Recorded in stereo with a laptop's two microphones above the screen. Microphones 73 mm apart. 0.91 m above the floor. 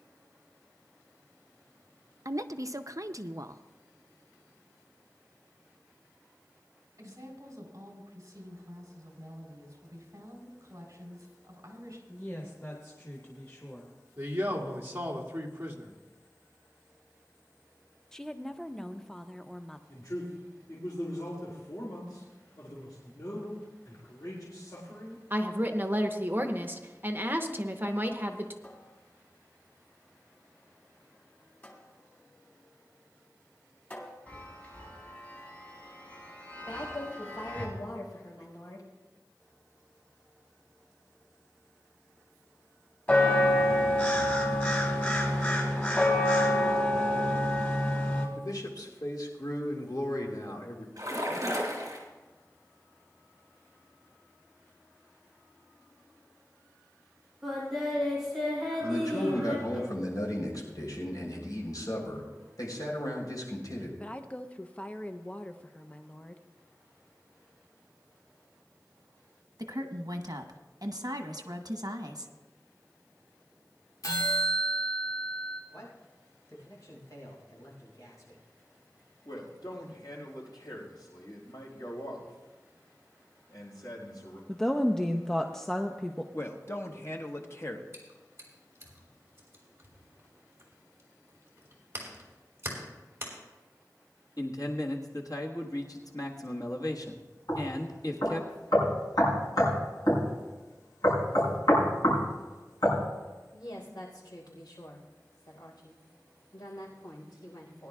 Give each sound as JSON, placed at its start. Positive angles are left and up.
{"t": 2.2, "sound": "a woman speaking", "side_deg": -50, "distance_m": 0.5}
{"t": 7.0, "sound": "a woman speaking", "side_deg": -50, "distance_m": 3.5}
{"t": 12.1, "sound": "a woman speaking", "side_deg": 35, "distance_m": 1.3}
{"t": 14.2, "sound": "a man speaking", "side_deg": -35, "distance_m": 2.0}
{"t": 18.1, "sound": "a woman speaking", "side_deg": 10, "distance_m": 0.5}
{"t": 19.9, "sound": "a man speaking", "side_deg": 70, "distance_m": 2.5}
{"t": 25.3, "sound": "a woman speaking", "side_deg": -30, "distance_m": 0.9}
{"t": 28.6, "sound": "a cupboard door", "side_deg": 30, "distance_m": 1.6}
{"t": 34.3, "sound": "a chime", "side_deg": 25, "distance_m": 5.0}
{"t": 36.7, "sound": "a woman speaking", "side_deg": 65, "distance_m": 5.0}
{"t": 43.1, "sound": "a bell", "side_deg": 30, "distance_m": 1.5}
{"t": 48.4, "sound": "a man speaking", "side_deg": 65, "distance_m": 2.0}
{"t": 51.0, "sound": "a splash", "side_deg": -55, "distance_m": 3.5}
{"t": 57.4, "sound": "singing", "side_deg": -5, "distance_m": 6.5}
{"t": 58.8, "sound": "a man speaking", "side_deg": 65, "distance_m": 4.0}
{"t": 64.0, "sound": "a woman speaking", "side_deg": 20, "distance_m": 0.6}
{"t": 69.6, "sound": "a woman speaking", "side_deg": -65, "distance_m": 1.1}
{"t": 74.0, "sound": "a bell", "side_deg": 65, "distance_m": 2.0}
{"t": 75.7, "sound": "a man speaking", "side_deg": 55, "distance_m": 6.5}
{"t": 79.2, "sound": "a man speaking", "side_deg": 80, "distance_m": 5.0}
{"t": 84.5, "sound": "a woman speaking", "side_deg": 10, "distance_m": 0.7}
{"t": 86.3, "sound": "a man speaking", "side_deg": 40, "distance_m": 1.0}
{"t": 87.9, "sound": "chewing", "side_deg": -35, "distance_m": 3.5}
{"t": 94.4, "sound": "a man speaking", "side_deg": 65, "distance_m": 1.4}
{"t": 97.5, "sound": "knocking", "side_deg": 70, "distance_m": 6.0}
{"t": 103.5, "sound": "a woman speaking", "side_deg": 80, "distance_m": 4.0}